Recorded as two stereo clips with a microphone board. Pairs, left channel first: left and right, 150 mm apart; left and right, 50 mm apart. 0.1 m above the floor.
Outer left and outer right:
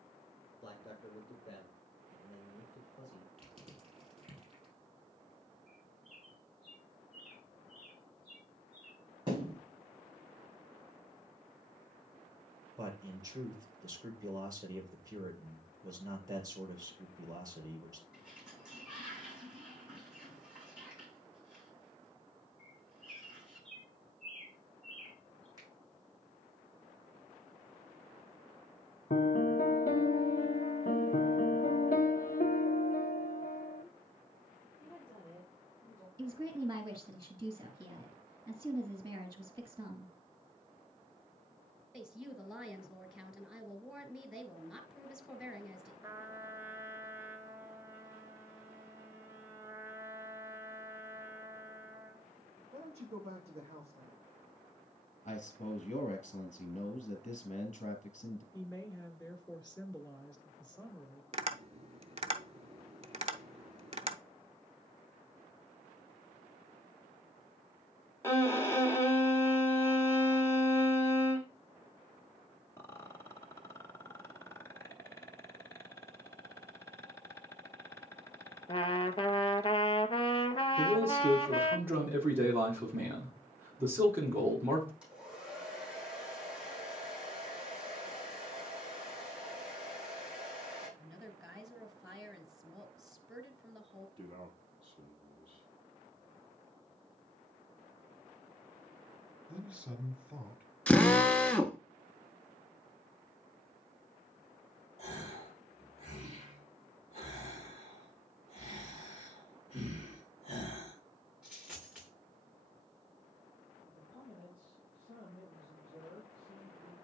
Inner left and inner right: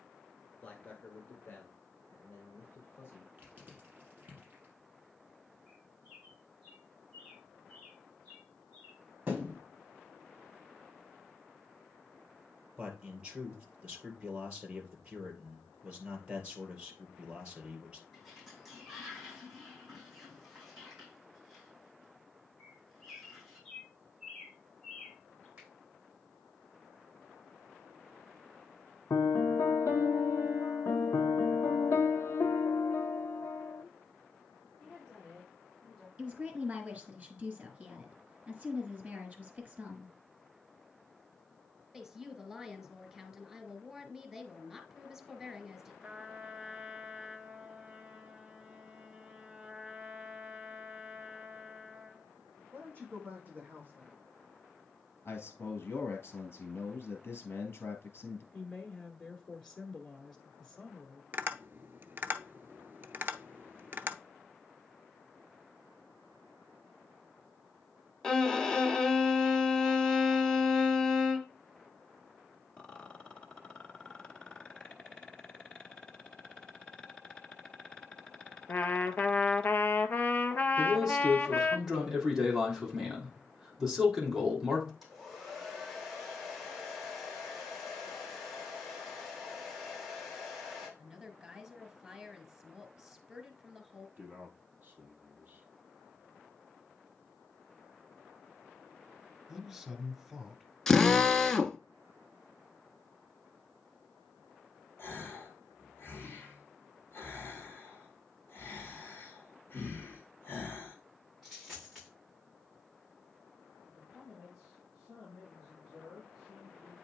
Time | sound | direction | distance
0.6 | a man speaking | 30° left (ahead or behind) | 1.4 m
3.4 | crushing | 40° right (ahead or behind) | 4 m
5.7 | a bird | 5° right (ahead or behind) | 5 m
9.3 | a thud | 30° right (ahead or behind) | 6 m
12.8 | a man speaking | 25° right (ahead or behind) | 2.5 m
18.1 | a sliding door | 5° right (ahead or behind) | 4.5 m
22.6 | a bird | 5° left (ahead or behind) | 4 m
25.6 | a finger snap | 25° right (ahead or behind) | 5.5 m
29.1 | a piano | 75° left (ahead or behind) | 0.7 m
34.8 | a woman speaking | 15° right (ahead or behind) | 4.5 m
36.2 | a woman speaking | 20° right (ahead or behind) | 1.4 m
41.9 | a woman speaking | 5° right (ahead or behind) | 1.3 m
46.0 | a trumpet | 20° right (ahead or behind) | 0.7 m
52.7 | a man speaking | 45° right (ahead or behind) | 5.5 m
55.2 | a man speaking | 50° left (ahead or behind) | 1.8 m
58.5 | a woman speaking | 10° left (ahead or behind) | 1.1 m
61.3 | tapping | 45° right (ahead or behind) | 0.6 m
68.2 | a violin | 15° left (ahead or behind) | 0.9 m
72.8 | a rattle | 15° left (ahead or behind) | 1.0 m
78.7 | a trumpet | 40° left (ahead or behind) | 0.5 m
80.8 | a man speaking | 15° right (ahead or behind) | 3 m
85.0 | a hair dryer | 5° right (ahead or behind) | 3.5 m
91.0 | a woman speaking | 5° right (ahead or behind) | 1.3 m
94.2 | a man speaking | 35° right (ahead or behind) | 3 m
99.5 | a man speaking | 10° right (ahead or behind) | 1.3 m
100.9 | a drill | 10° left (ahead or behind) | 0.6 m
105.0 | a gasp | 45° left (ahead or behind) | 3.5 m
111.4 | a dropped coin | 5° right (ahead or behind) | 5 m
113.8 | a man speaking | 10° right (ahead or behind) | 4.5 m